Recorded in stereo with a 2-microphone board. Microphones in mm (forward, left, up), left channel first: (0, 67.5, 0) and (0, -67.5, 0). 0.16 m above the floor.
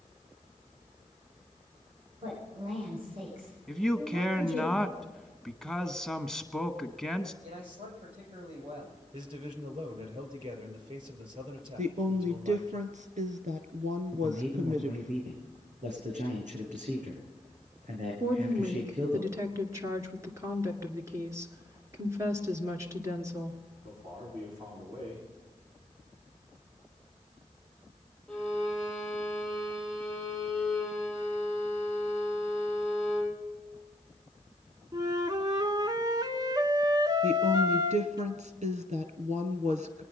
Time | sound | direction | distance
2.2 | a woman speaking | 40° right (ahead or behind) | 9 m
3.7 | a man speaking | 5° left (ahead or behind) | 1.1 m
7.4 | a man speaking | 45° right (ahead or behind) | 7 m
9.1 | a man speaking | 40° right (ahead or behind) | 4 m
11.8 | a woman speaking | 60° right (ahead or behind) | 2.5 m
14.1 | a man speaking | 60° right (ahead or behind) | 8.5 m
18.2 | a woman speaking | 20° right (ahead or behind) | 2 m
23.8 | a man speaking | 25° right (ahead or behind) | 9 m
28.3 | a violin | 5° left (ahead or behind) | 4 m
34.9 | a flute | 30° right (ahead or behind) | 0.8 m
37.2 | a woman speaking | 55° right (ahead or behind) | 2 m